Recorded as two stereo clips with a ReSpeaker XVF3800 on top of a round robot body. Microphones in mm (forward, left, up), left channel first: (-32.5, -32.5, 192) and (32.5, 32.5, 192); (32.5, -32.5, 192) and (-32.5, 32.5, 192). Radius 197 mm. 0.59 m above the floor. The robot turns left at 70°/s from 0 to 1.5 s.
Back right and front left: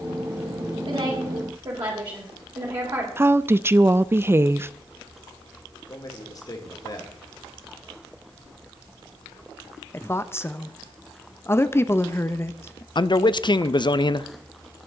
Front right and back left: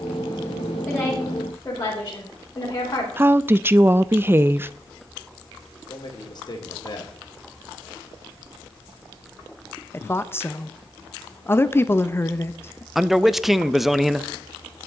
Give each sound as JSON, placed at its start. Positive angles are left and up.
{"t": 0.9, "sound": "a woman speaking", "azimuth_deg": 50, "distance_m": 3.5}
{"t": 3.2, "sound": "a woman speaking", "azimuth_deg": 90, "distance_m": 0.6}
{"t": 5.9, "sound": "a man speaking", "azimuth_deg": -85, "distance_m": 1.9}
{"t": 9.9, "sound": "a woman speaking", "azimuth_deg": -90, "distance_m": 1.0}
{"t": 12.9, "sound": "a man speaking", "azimuth_deg": -140, "distance_m": 0.8}